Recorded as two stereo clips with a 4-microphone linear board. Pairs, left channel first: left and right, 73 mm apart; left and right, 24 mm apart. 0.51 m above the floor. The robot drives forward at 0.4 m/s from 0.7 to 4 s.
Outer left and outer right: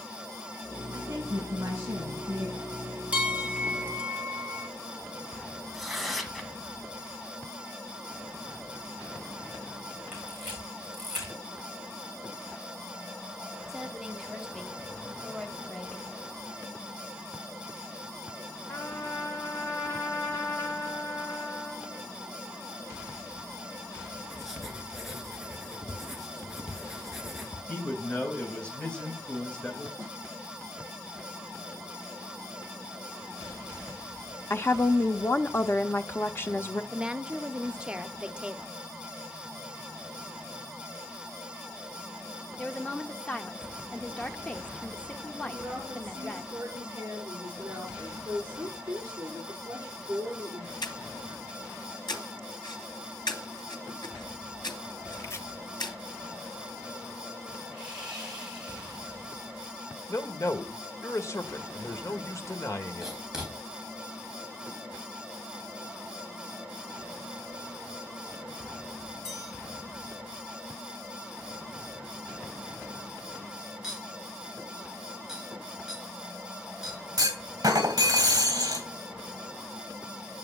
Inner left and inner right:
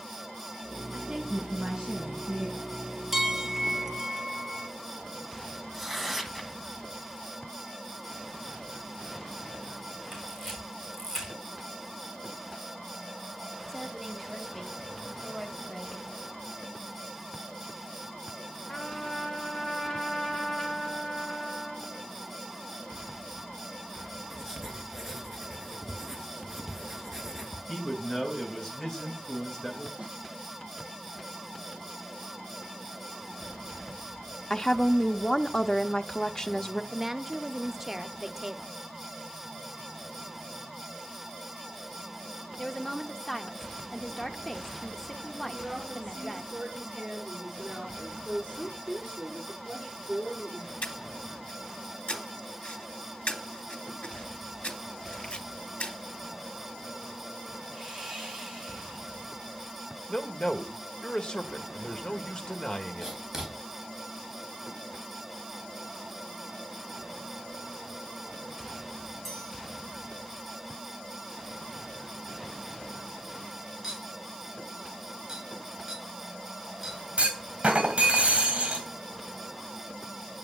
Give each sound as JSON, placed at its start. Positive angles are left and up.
{"t": 0.9, "sound": "a woman speaking", "side_deg": -35, "distance_m": 6.0}
{"t": 3.1, "sound": "a bell", "side_deg": -15, "distance_m": 1.4}
{"t": 5.7, "sound": "tearing paper", "side_deg": 0, "distance_m": 1.4}
{"t": 10.1, "sound": "a camera shutter", "side_deg": -5, "distance_m": 8.5}
{"t": 13.7, "sound": "a woman speaking", "side_deg": 0, "distance_m": 1.2}
{"t": 18.7, "sound": "a trumpet", "side_deg": 40, "distance_m": 3.0}
{"t": 24.3, "sound": "writing", "side_deg": 0, "distance_m": 2.5}
{"t": 27.7, "sound": "a man speaking", "side_deg": 15, "distance_m": 3.5}
{"t": 30.0, "sound": "a snare drum", "side_deg": -25, "distance_m": 6.0}
{"t": 34.5, "sound": "a woman speaking", "side_deg": 35, "distance_m": 0.7}
{"t": 36.9, "sound": "a woman speaking", "side_deg": -15, "distance_m": 0.8}
{"t": 42.6, "sound": "a woman speaking", "side_deg": 20, "distance_m": 0.9}
{"t": 45.5, "sound": "a woman speaking", "side_deg": -30, "distance_m": 7.5}
{"t": 50.8, "sound": "breathing", "side_deg": 85, "distance_m": 2.5}
{"t": 55.2, "sound": "chopping", "side_deg": 45, "distance_m": 1.5}
{"t": 57.7, "sound": "sawing", "side_deg": -15, "distance_m": 7.5}
{"t": 60.1, "sound": "a man speaking", "side_deg": 45, "distance_m": 1.4}
{"t": 63.0, "sound": "writing", "side_deg": -10, "distance_m": 4.0}
{"t": 69.2, "sound": "a chime", "side_deg": -10, "distance_m": 8.0}
{"t": 73.8, "sound": "a clink", "side_deg": -5, "distance_m": 4.5}
{"t": 77.2, "sound": "a clunk", "side_deg": -55, "distance_m": 2.5}